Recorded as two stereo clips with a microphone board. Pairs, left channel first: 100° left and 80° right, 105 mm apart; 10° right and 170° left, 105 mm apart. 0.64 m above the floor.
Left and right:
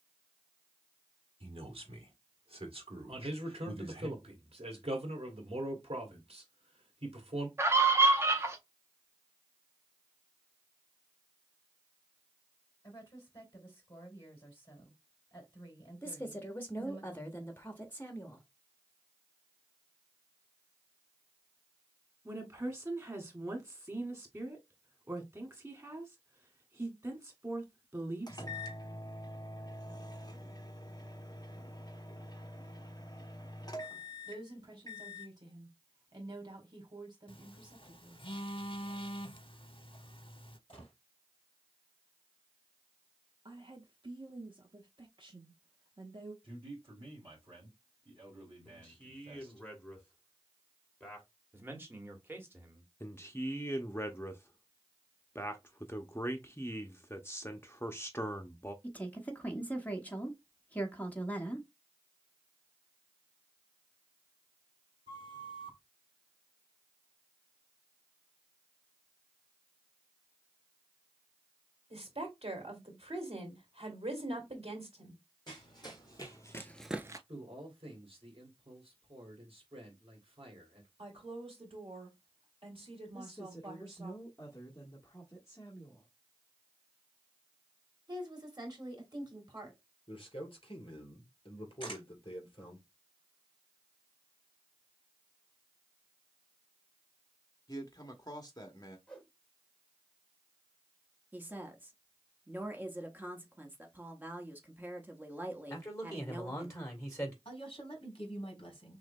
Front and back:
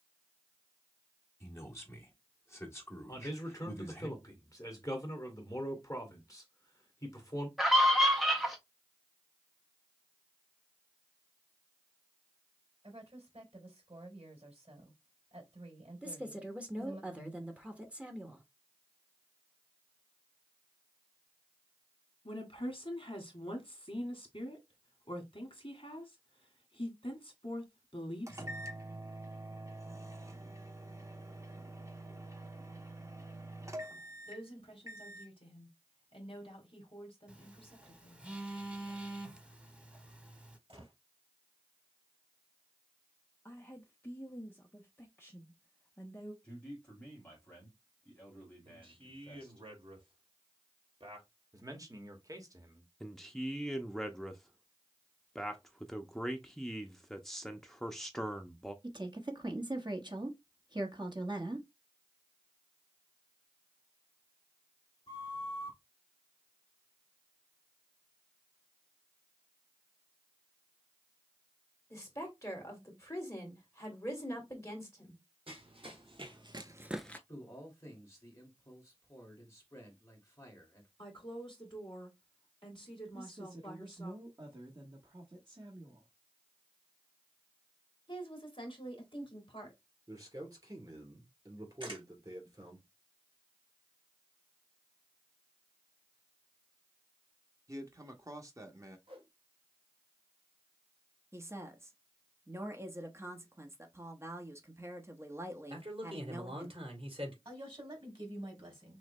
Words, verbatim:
He knows me, said Scrooge. On his return to the Philippines as governor of the Moro province, he performed... A retrospect of a score of years or so, at three and This visitor was no other than the prophet Samuel. When a person has once seen a spirit, or thinks he has, he thenceforth believes it. Those impressions are dear to him, and no doubt he hoards them imperceptibly. I had feelings of affection, and though... Too deep for me, my friend, the elderly man confessed. He and Redruth back... With mentioning your case to him. And he and Redruth backed with a great heave that sent her stern bulk. He taketh acquaintance of Rachel, here called Yoletta. The spectre of the prison had risen up against him. Through all things the impulse poured and spread like fire. At I closed the door and seated myself by her side. No other than the prophet Samuel. His was essentially a thinking part. Their scouts came in and reported that they had found... He had come across that man. He says, nor is it of consequence that Paul values comparatively lightly. After looking at him a long time, he said, Alyosha, let me give you my blessing.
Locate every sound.
1.4 s a man speaking: 75° right, 1.5 m
3.1 s a man speaking: 70° right, 1.9 m
7.6 s a scream: 105° right, 0.6 m
12.8 s a woman speaking: 145° left, 3.5 m
16.0 s a woman speaking: 115° left, 1.0 m
22.2 s a woman speaking: 20° right, 1.6 m
28.3 s a microwave: 120° left, 0.7 m
34.3 s a woman speaking: 35° right, 1.8 m
37.3 s a phone buzzing: 95° left, 0.6 m
40.7 s a gunshot: 135° left, 3 m
43.5 s a woman speaking: 75° right, 0.8 m
46.4 s a man speaking: 80° right, 2 m
48.6 s a man speaking: 170° left, 1.9 m
51.5 s a man speaking: 140° right, 1.2 m
53.0 s a man speaking: 75° left, 0.5 m
58.8 s a woman speaking: 165° left, 1.2 m
65.1 s a flute: 50° right, 1.6 m
71.9 s a woman speaking: 70° right, 1.9 m
75.5 s running footsteps: 145° left, 2 m; by 77.2 s 60° right, 0.7 m
77.3 s a man speaking: 70° right, 2 m
81.0 s a woman speaking: 50° right, 2.5 m
83.1 s a woman speaking: 150° left, 1.2 m
88.1 s a woman speaking: 35° right, 1.6 m
90.1 s a man speaking: 125° left, 2.5 m
91.8 s a camera shutter: 135° left, 3 m
97.7 s a man speaking: 130° left, 0.9 m
99.1 s a whoosh: straight behind, 1.6 m
101.3 s a woman speaking: 140° right, 1.0 m
105.7 s a man speaking: 155° left, 2.5 m
107.5 s a woman speaking: 135° left, 3 m